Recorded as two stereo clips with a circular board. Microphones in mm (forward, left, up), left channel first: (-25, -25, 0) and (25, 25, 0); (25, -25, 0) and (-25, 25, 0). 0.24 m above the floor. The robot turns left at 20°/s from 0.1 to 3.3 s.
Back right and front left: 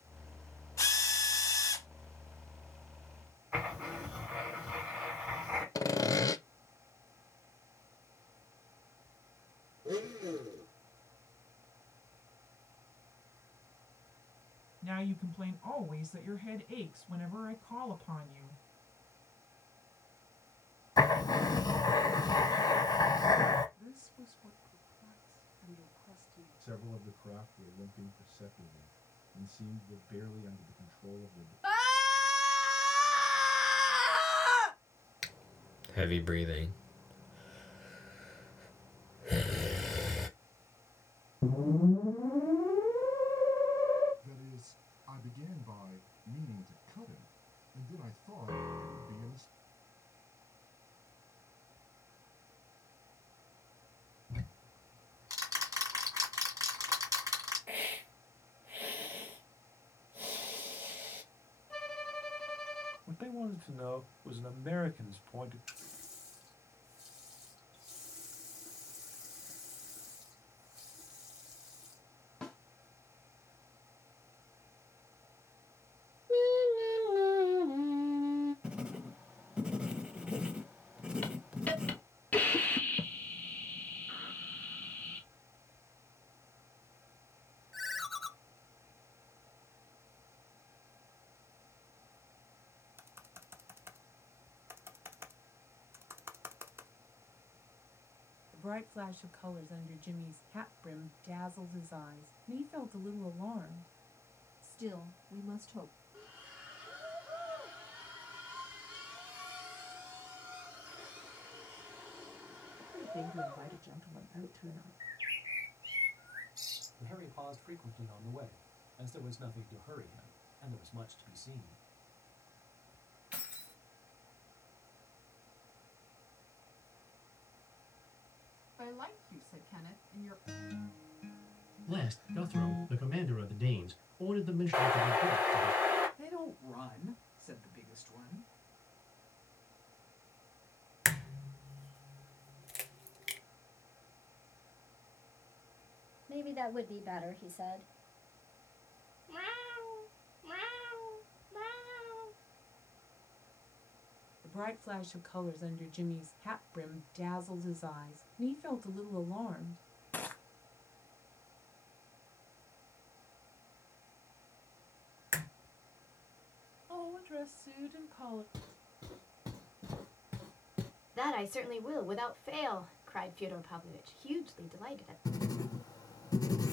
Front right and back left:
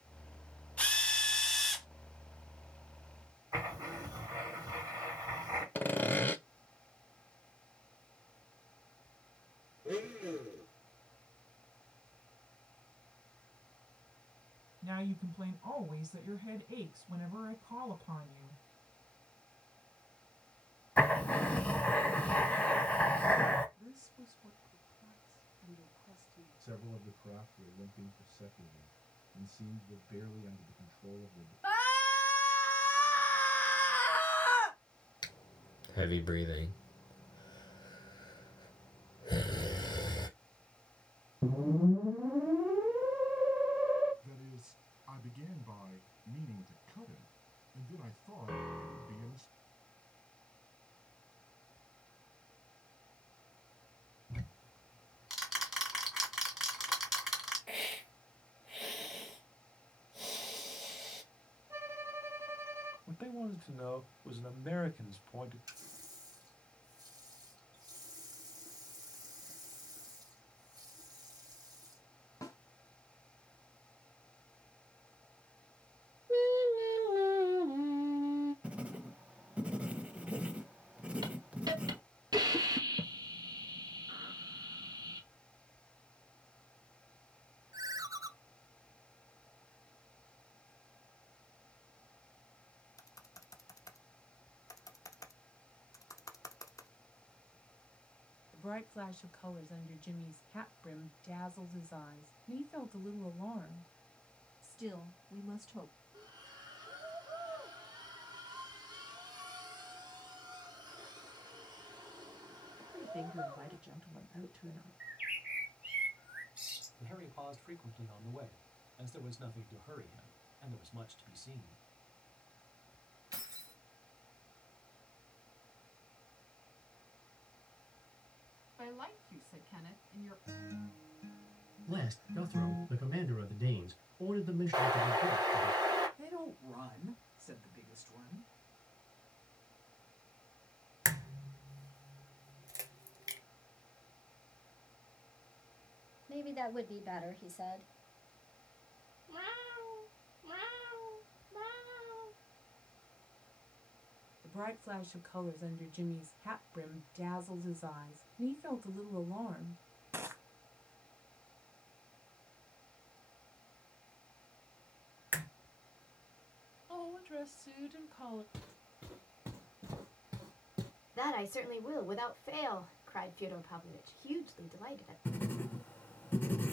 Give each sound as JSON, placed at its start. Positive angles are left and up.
{"t": 0.8, "sound": "a drill", "azimuth_deg": -110, "distance_m": 0.8}
{"t": 3.5, "sound": "writing", "azimuth_deg": 120, "distance_m": 2.5}
{"t": 5.8, "sound": "sawing", "azimuth_deg": -105, "distance_m": 0.5}
{"t": 9.8, "sound": "a blender", "azimuth_deg": 60, "distance_m": 1.2}
{"t": 14.8, "sound": "a woman speaking", "azimuth_deg": 120, "distance_m": 2.5}
{"t": 21.0, "sound": "writing", "azimuth_deg": -115, "distance_m": 0.9}
{"t": 23.8, "sound": "a woman speaking", "azimuth_deg": 125, "distance_m": 2.5}
{"t": 26.6, "sound": "a man speaking", "azimuth_deg": 125, "distance_m": 2.5}
{"t": 31.6, "sound": "a shout", "azimuth_deg": -30, "distance_m": 1.0}
{"t": 35.2, "sound": "breathing", "azimuth_deg": -45, "distance_m": 1.1}
{"t": 41.4, "sound": "a whoosh", "azimuth_deg": -155, "distance_m": 1.4}
{"t": 44.2, "sound": "a man speaking", "azimuth_deg": 60, "distance_m": 2.5}
{"t": 48.5, "sound": "a piano", "azimuth_deg": 45, "distance_m": 1.5}
{"t": 54.3, "sound": "ticking", "azimuth_deg": 50, "distance_m": 2.5}
{"t": 57.7, "sound": "a hiss", "azimuth_deg": 50, "distance_m": 1.1}
{"t": 61.7, "sound": "a violin", "azimuth_deg": 145, "distance_m": 0.6}
{"t": 63.1, "sound": "a man speaking", "azimuth_deg": 15, "distance_m": 1.3}
{"t": 65.7, "sound": "a running tap", "azimuth_deg": 130, "distance_m": 1.7}
{"t": 72.4, "sound": "a snare drum", "azimuth_deg": -60, "distance_m": 1.4}
{"t": 76.3, "sound": "singing", "azimuth_deg": 90, "distance_m": 1.7}
{"t": 78.6, "sound": "writing", "azimuth_deg": 95, "distance_m": 0.7}
{"t": 81.2, "sound": "a hiss", "azimuth_deg": 160, "distance_m": 1.2}
{"t": 87.7, "sound": "a ringtone", "azimuth_deg": 135, "distance_m": 0.5}
{"t": 93.0, "sound": "typing on a keyboard", "azimuth_deg": -10, "distance_m": 0.8}
{"t": 98.5, "sound": "a woman speaking", "azimuth_deg": 15, "distance_m": 1.0}
{"t": 104.6, "sound": "a woman speaking", "azimuth_deg": 55, "distance_m": 1.0}
{"t": 106.1, "sound": "a splash", "azimuth_deg": 120, "distance_m": 2.0}
{"t": 112.8, "sound": "a woman speaking", "azimuth_deg": 60, "distance_m": 1.8}
{"t": 115.0, "sound": "a bird", "azimuth_deg": 65, "distance_m": 2.5}
{"t": 117.0, "sound": "a man speaking", "azimuth_deg": 55, "distance_m": 2.0}
{"t": 123.3, "sound": "keys jangling", "azimuth_deg": 115, "distance_m": 1.9}
{"t": 128.8, "sound": "a woman speaking", "azimuth_deg": 75, "distance_m": 2.5}
{"t": 130.5, "sound": "a guitar", "azimuth_deg": 120, "distance_m": 0.7}
{"t": 131.9, "sound": "a man speaking", "azimuth_deg": 125, "distance_m": 2.5}
{"t": 134.7, "sound": "an explosion", "azimuth_deg": 110, "distance_m": 2.0}
{"t": 136.2, "sound": "a woman speaking", "azimuth_deg": 170, "distance_m": 1.6}
{"t": 141.1, "sound": "a crack", "azimuth_deg": 130, "distance_m": 0.8}
{"t": 146.3, "sound": "a woman speaking", "azimuth_deg": 30, "distance_m": 1.3}
{"t": 149.3, "sound": "a cat meowing", "azimuth_deg": 120, "distance_m": 2.0}
{"t": 154.4, "sound": "a woman speaking", "azimuth_deg": 160, "distance_m": 1.4}
{"t": 160.1, "sound": "crushing", "azimuth_deg": 170, "distance_m": 0.7}
{"t": 165.3, "sound": "a crack", "azimuth_deg": 85, "distance_m": 1.6}
{"t": 166.9, "sound": "a woman speaking", "azimuth_deg": 35, "distance_m": 1.1}
{"t": 168.5, "sound": "footsteps", "azimuth_deg": 55, "distance_m": 1.6}
{"t": 171.2, "sound": "a woman speaking", "azimuth_deg": -35, "distance_m": 1.5}
{"t": 175.2, "sound": "writing", "azimuth_deg": -110, "distance_m": 0.7}